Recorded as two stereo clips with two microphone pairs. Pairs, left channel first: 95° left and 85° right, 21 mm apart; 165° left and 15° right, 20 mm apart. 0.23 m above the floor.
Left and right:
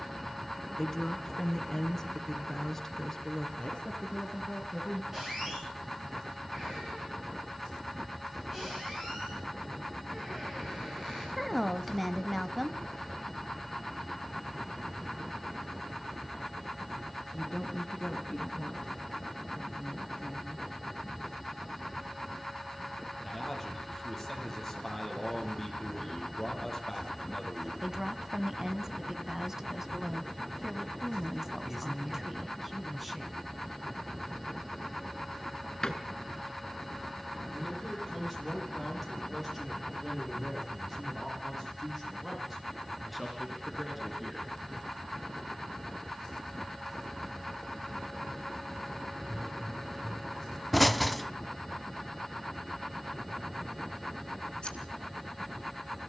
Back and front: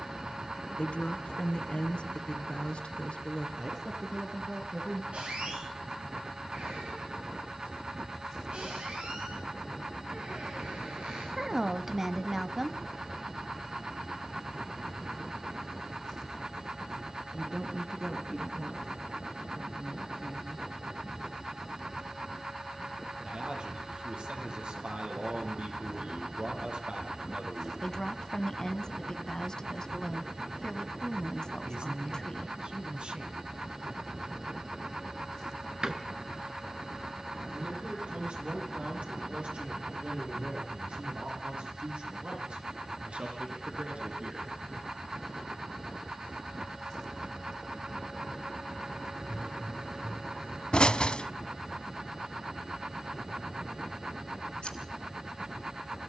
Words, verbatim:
They dropped from the ends with the bows to those below. Except for the control every Colonel, commanded Malcolm. You don't need to go if you don't want to. I imagine you were sent as a spy long before you brought us back another week. They dropped from the ends of the big boughs to those below, fairly cooling themselves on the tree. Human shape. Whenever it comes right down to the question of preventing Americans in our constitutional rights, I shall take it for granted here.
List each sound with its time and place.
0.8 s a woman speaking: 165° left, 4 m
3.6 s a man speaking: 30° left, 3 m
5.1 s a squeak: 5° right, 9.5 m
11.4 s a woman speaking: 5° right, 1.1 m
17.3 s a woman speaking: 45° left, 2.5 m
23.2 s a man speaking: 10° left, 7.5 m
27.8 s a woman speaking: 145° right, 1.5 m
31.6 s a man speaking: straight ahead, 2.5 m
35.8 s a door slam: 40° left, 2.0 m
37.5 s a man speaking: straight ahead, 9.5 m
43.0 s a man speaking: straight ahead, 4 m
49.3 s a pop: 175° right, 0.6 m
54.6 s scissors: 135° left, 3 m